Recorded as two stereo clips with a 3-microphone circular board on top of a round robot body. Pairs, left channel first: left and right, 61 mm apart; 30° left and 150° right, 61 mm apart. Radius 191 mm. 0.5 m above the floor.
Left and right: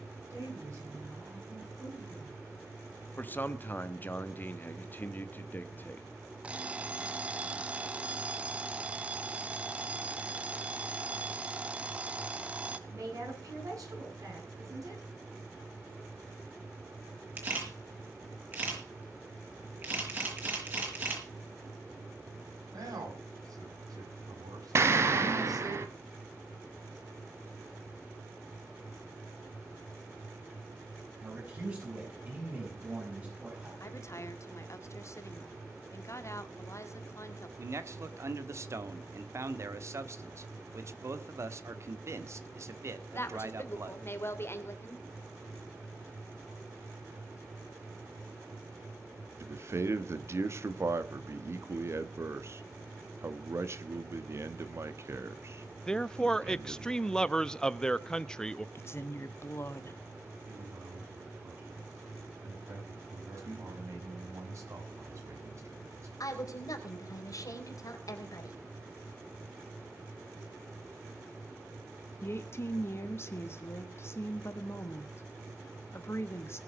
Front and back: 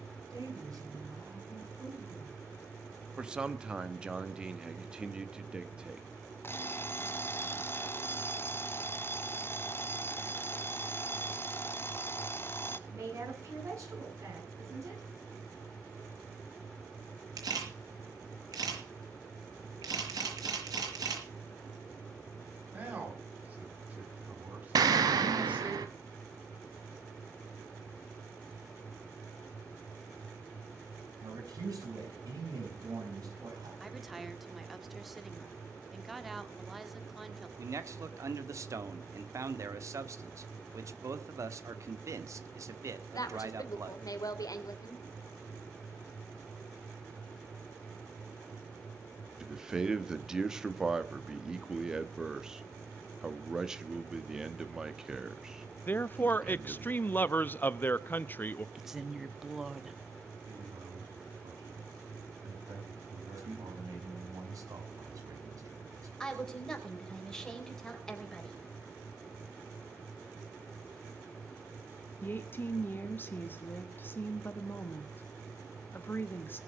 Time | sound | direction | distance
0.3 | a woman speaking | 130° right | 8.5 m
3.2 | a man speaking | 140° left | 1.2 m
6.4 | an alarm clock | 20° right | 1.1 m
12.9 | a woman speaking | 115° right | 7.5 m
17.4 | a camera shutter | 150° right | 6 m
22.7 | a man speaking | 90° right | 5.5 m
24.8 | an explosion | 135° right | 0.8 m
31.2 | a man speaking | 145° right | 6.5 m
33.8 | a woman speaking | 120° left | 1.7 m
37.6 | a man speaking | 125° right | 1.7 m
43.1 | a woman speaking | 40° left | 2 m
49.4 | a man speaking | 75° right | 1.5 m
55.9 | a man speaking | 20° left | 0.8 m
58.8 | a woman speaking | 125° left | 1.2 m
60.5 | a man speaking | 145° right | 7 m
63.4 | a man speaking | 125° right | 6.5 m
66.2 | a woman speaking | 110° left | 4 m
72.2 | a woman speaking | 70° left | 1.3 m